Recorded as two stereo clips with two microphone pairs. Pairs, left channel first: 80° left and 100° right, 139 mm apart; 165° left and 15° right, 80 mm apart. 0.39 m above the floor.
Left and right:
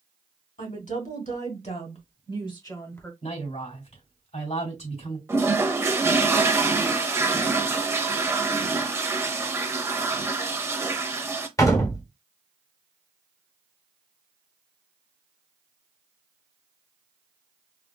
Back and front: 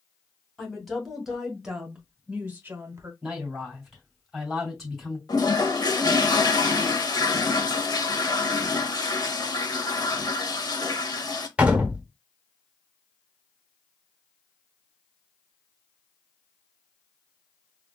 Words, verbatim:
I'm a double-dyed dub, mused John Perk. Night arrived. I allowed it to become...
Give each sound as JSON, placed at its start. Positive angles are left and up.
{"t": 0.6, "sound": "a woman speaking", "azimuth_deg": 75, "distance_m": 1.9}
{"t": 3.2, "sound": "a man speaking", "azimuth_deg": 70, "distance_m": 2.5}
{"t": 5.3, "sound": "a toilet flushing", "azimuth_deg": -165, "distance_m": 0.6}
{"t": 11.6, "sound": "a door slam", "azimuth_deg": 40, "distance_m": 1.0}